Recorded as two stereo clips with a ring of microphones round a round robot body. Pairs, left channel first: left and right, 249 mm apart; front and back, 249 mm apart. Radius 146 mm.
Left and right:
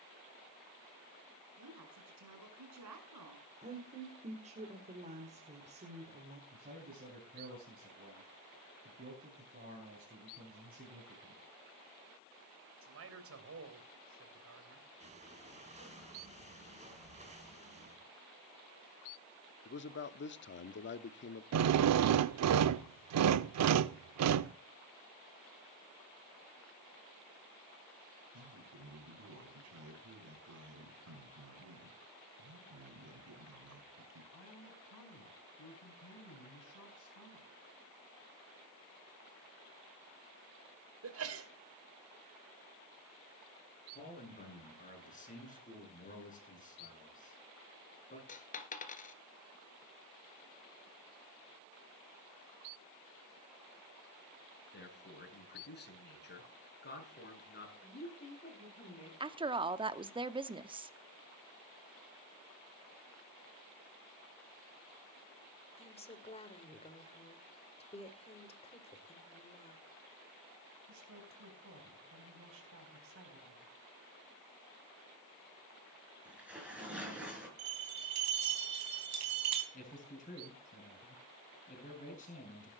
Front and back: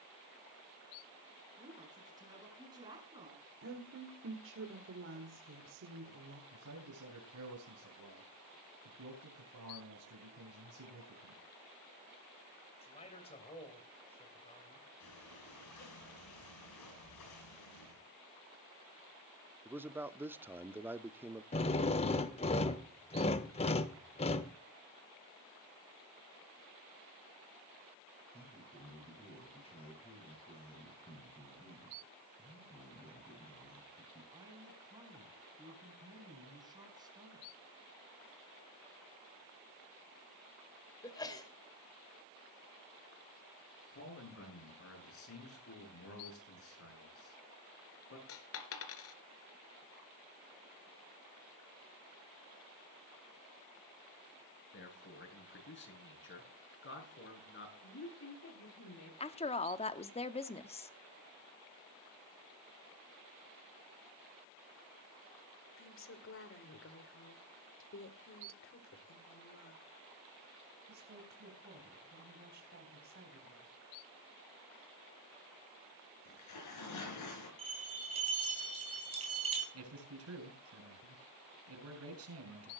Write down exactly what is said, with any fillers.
Every feature of the landscape seemed lost. Beside this utter carelessness of wealth, the guilt of the flower master becomes insignificant. It's lighter to hold, said the Brahmin. It was about this time that I became a Paul and Bunyan are of the same school of moralist and stylist. But therefore, in producing nature, God formed not... You think that you can make... After all, that was their business. I am so glad I am going home, to be at hand to comfort him in love. He spoke to a boy whom he wished had excitedly. If this be true, said Adam, it were great shame unto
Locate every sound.
1.6 s a woman speaking: 105° right, 5 m
3.6 s a woman speaking: 150° right, 2 m
6.5 s a man speaking: 150° right, 4 m
12.8 s a man speaking: 65° right, 3.5 m
15.0 s breathing: 25° right, 8.5 m
19.6 s a man speaking: 100° left, 0.9 m
21.5 s a drill: 70° right, 0.5 m
28.3 s a man speaking: 70° right, 5 m
34.3 s a man speaking: 105° left, 4.5 m
41.0 s a sneeze: 75° right, 2.5 m
43.9 s a man speaking: 30° left, 9 m
48.3 s a dropped coin: 30° left, 1.7 m
54.7 s a man speaking: 40° left, 7 m
57.8 s a woman speaking: 25° left, 10 m
59.2 s a woman speaking: 40° right, 0.9 m
65.8 s a woman speaking: 25° left, 2 m
70.9 s a woman speaking: 125° right, 3.5 m
76.2 s tearing paper: 5° right, 9 m
77.6 s a bell: 110° right, 3.5 m
79.7 s a man speaking: 155° left, 6 m